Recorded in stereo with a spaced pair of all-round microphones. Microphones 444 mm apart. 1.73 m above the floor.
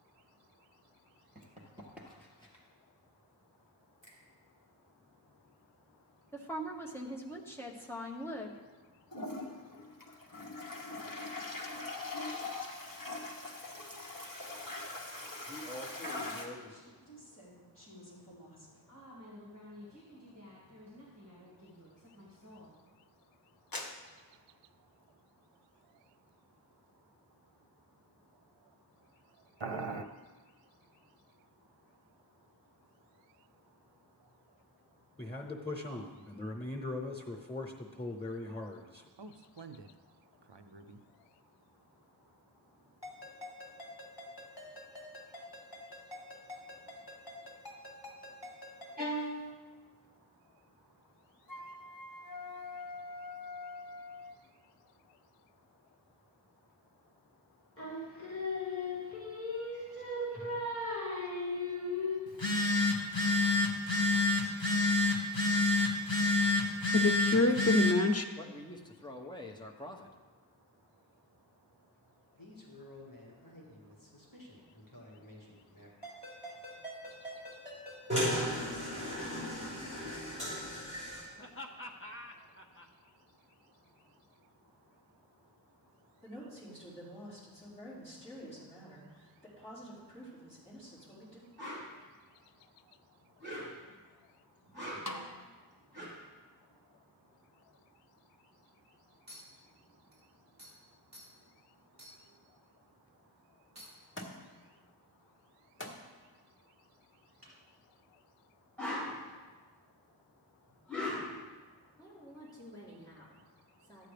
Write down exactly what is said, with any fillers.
The farmer was in his woodshed sawing wood. He also just said she was a philosopher. Ah, my little brownie, if you can do that, there is nothing I would give you except my soul. We had to push on, and the remainder of us were forced to pull very hard. Oh, splendid, cried Ruby. Is it curious that he managed? What we used to throw away is our profit. These rural men eyed me with suspicion until I mentioned America. The note seems to have been lost in so very mysterious a manner that positive proof of his innocence will be difficult. Anyhow, sighed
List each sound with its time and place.
1.4 s running footsteps: 20° right (ahead or behind), 2 m; by 2.6 s 15° left (ahead or behind), 2 m
4.0 s a finger snap: 35° left (ahead or behind), 2 m
6.3 s a woman speaking: 5° left (ahead or behind), 1.1 m
9.1 s a toilet flushing: 45° left (ahead or behind), 1.3 m
15.4 s a man speaking: 5° left (ahead or behind), 4 m
17.0 s a woman speaking: 30° left (ahead or behind), 3 m
18.9 s a woman speaking: 35° right (ahead or behind), 2 m
23.7 s a clap: 50° left (ahead or behind), 1.0 m
29.6 s boiling: 80° right, 0.6 m
35.2 s a man speaking: 15° left (ahead or behind), 0.7 m
39.2 s a man speaking: 70° right (ahead or behind), 0.6 m
43.0 s a ringtone: 55° left (ahead or behind), 1.7 m
49.0 s a violin: 20° right (ahead or behind), 2.5 m
51.5 s a flute: 50° left (ahead or behind), 0.7 m
57.8 s singing: 30° left (ahead or behind), 2 m
62.3 s a phone buzzing: 70° left (ahead or behind), 1.4 m
66.9 s a woman speaking: 35° left (ahead or behind), 0.7 m
68.4 s a man speaking: 10° left (ahead or behind), 0.8 m
72.3 s a man speaking: 45° left (ahead or behind), 1.7 m
76.0 s a ringtone: 20° right (ahead or behind), 4.5 m
78.1 s a drill: 15° right (ahead or behind), 5.5 m
81.4 s laughter: 30° left (ahead or behind), 1.2 m
86.2 s a woman speaking: 15° left (ahead or behind), 4.5 m
91.6 s a whoosh: 25° right (ahead or behind), 3.5 m
95.1 s a snare drum: 45° left (ahead or behind), 1.0 m
99.3 s a clink: 35° right (ahead or behind), 3.5 m
104.2 s a thud: 25° left (ahead or behind), 1.5 m
107.4 s a microwave: 50° right (ahead or behind), 3 m
108.8 s a whoosh: 5° left (ahead or behind), 5 m
112.0 s a woman speaking: 10° left (ahead or behind), 3 m